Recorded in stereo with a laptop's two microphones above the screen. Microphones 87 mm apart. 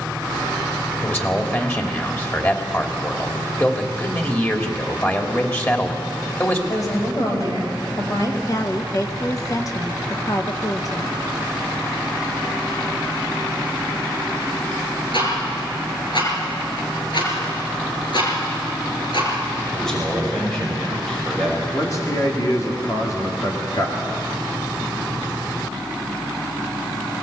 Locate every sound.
1.0 s a man speaking: 25° left (ahead or behind), 3 m
6.7 s a woman speaking: 45° left (ahead or behind), 4 m
8.5 s a woman speaking: 40° left (ahead or behind), 0.9 m
15.1 s ticking: 65° left (ahead or behind), 4.5 m
19.7 s a man speaking: 5° left (ahead or behind), 6 m
21.7 s a man speaking: 40° left (ahead or behind), 2.5 m